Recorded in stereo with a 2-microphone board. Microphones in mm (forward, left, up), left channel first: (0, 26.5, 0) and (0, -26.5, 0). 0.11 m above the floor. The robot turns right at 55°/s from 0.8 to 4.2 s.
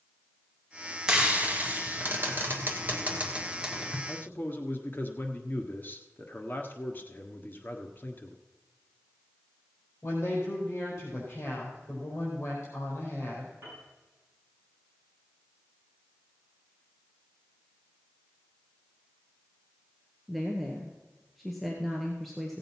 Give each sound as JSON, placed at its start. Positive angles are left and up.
{"t": 1.1, "sound": "frying", "side_deg": -15, "distance_m": 1.6}
{"t": 4.1, "sound": "a man speaking", "side_deg": 35, "distance_m": 1.4}
{"t": 10.0, "sound": "a woman speaking", "side_deg": 40, "distance_m": 4.0}
{"t": 13.6, "sound": "a piano", "side_deg": -50, "distance_m": 7.0}
{"t": 20.3, "sound": "a woman speaking", "side_deg": 0, "distance_m": 1.5}